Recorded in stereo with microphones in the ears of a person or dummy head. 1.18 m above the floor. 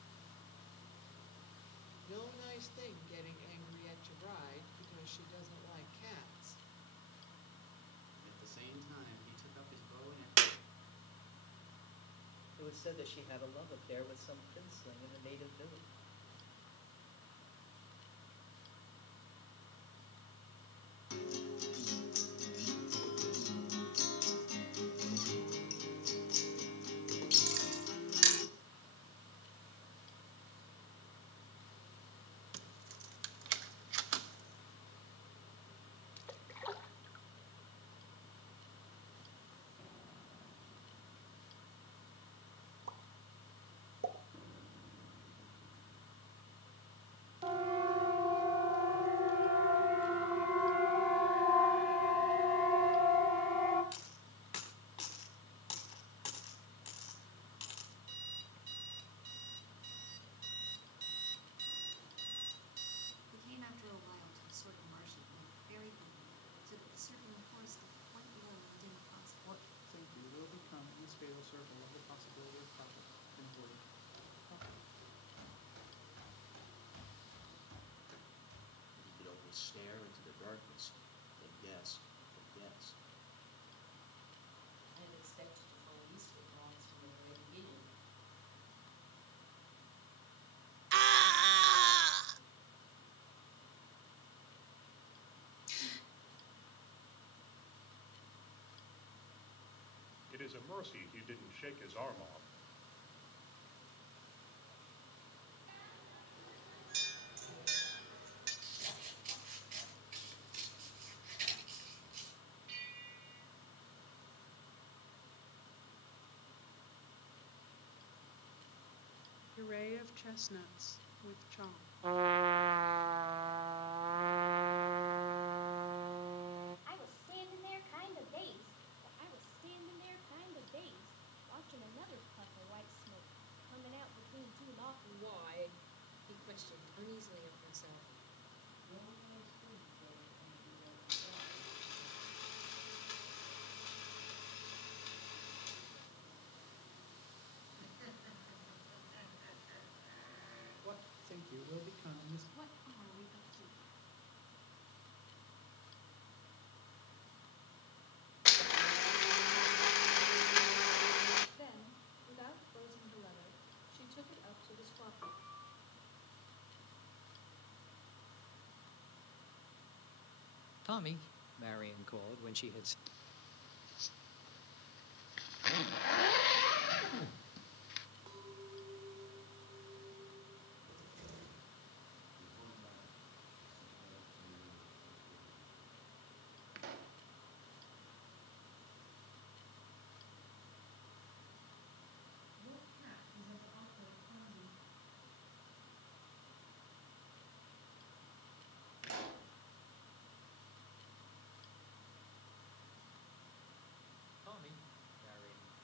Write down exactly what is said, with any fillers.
No nice thing getting angry at your bride because she doesn't like cats. At the same time, he took up his bow and arrow. It was said that she had a love affair with some princeling in the native village. Fatal circle of the possibility of profit and void. Profit. You could only stare into the darkness and guess and guess. I had expected to find Easter eggs from the very beginning. Ah! It is a mercy he didn't shake his arm off. Puree of chestnuts with chalk. I was standing there kind of dazed. I was standing there kind of dazed, watching another puff of white smoke coming out between two logs. Why? He questioned uneasily of himself. No nice thing getting angry at your bride. What, think you, will become Miss... What are we up to here? Then, without closing her letter, she took it up to the squawker. Tommy, Marion called when she had... What cat was ever awkward, clumsy? Tommy, Marion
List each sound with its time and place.
2.1 s a woman speaking: 45° left (ahead or behind), 3 m
8.2 s a man speaking: 80° right, 4 m
10.4 s a clap: 85° right, 0.8 m
12.6 s a man speaking: 40° left (ahead or behind), 2.5 m
21.1 s a guitar: 75° left (ahead or behind), 2.5 m
27.5 s a camera shutter: 70° right (ahead or behind), 9.5 m
32.5 s keys jangling: 75° right (ahead or behind), 0.8 m
36.2 s a splash: 10° left (ahead or behind), 1.1 m
39.8 s an explosion: 5° left (ahead or behind), 3 m
42.9 s a pop: 65° right (ahead or behind), 1.8 m
44.3 s an explosion: 15° right (ahead or behind), 9 m
47.4 s a siren: 35° right (ahead or behind), 2.5 m; by 53.8 s 5° left (ahead or behind), 6 m
53.9 s a dropped coin: 35° left (ahead or behind), 4 m
58.1 s an alarm clock: 50° right (ahead or behind), 1.7 m
63.3 s a woman speaking: 80° right, 3.5 m
69.4 s a man speaking: 65° left (ahead or behind), 1.5 m
74.1 s running footsteps: 75° right (ahead or behind), 8.5 m; by 78.9 s 80° right, 13 m
79.0 s a man speaking: 25° left (ahead or behind), 4 m
84.9 s a woman speaking: 40° right (ahead or behind), 5 m
90.9 s a scream: 60° right (ahead or behind), 0.9 m
95.7 s a gasp: 75° left (ahead or behind), 2.5 m
100.3 s a man speaking: centre (ahead or behind), 2.5 m
105.7 s a bell: 60° right (ahead or behind), 3.5 m
108.6 s scissors: 50° right (ahead or behind), 10 m
112.7 s a bell: 60° right (ahead or behind), 1.9 m
119.6 s a woman speaking: 55° left (ahead or behind), 1.2 m
122.0 s a trumpet: 25° right (ahead or behind), 0.5 m
126.9 s a woman speaking: 15° left (ahead or behind), 3.5 m
129.2 s a woman speaking: 35° right (ahead or behind), 1.5 m
135.0 s a woman speaking: 50° right (ahead or behind), 2.0 m
138.8 s a woman speaking: 60° right (ahead or behind), 5 m
141.1 s a blender: 65° left (ahead or behind), 3.5 m
147.8 s laughter: 75° right (ahead or behind), 10 m
150.8 s a man speaking: 50° right (ahead or behind), 2.5 m
152.5 s a woman speaking: 5° left (ahead or behind), 3 m
158.4 s a blender: 60° left (ahead or behind), 0.8 m
161.6 s a woman speaking: 30° left (ahead or behind), 3 m
165.2 s a piano: centre (ahead or behind), 9 m
170.8 s a man speaking: 70° left (ahead or behind), 0.7 m
173.1 s a zipper: 55° left (ahead or behind), 0.6 m
178.3 s a clink: 30° right (ahead or behind), 2.5 m
180.9 s a cupboard door: 55° right (ahead or behind), 1.2 m
182.4 s a man speaking: 35° right (ahead or behind), 8 m
186.8 s a pop: 50° right (ahead or behind), 0.9 m
192.6 s a woman speaking: 85° right, 5 m
199.0 s a pop: 80° right, 8 m
204.4 s a man speaking: centre (ahead or behind), 3 m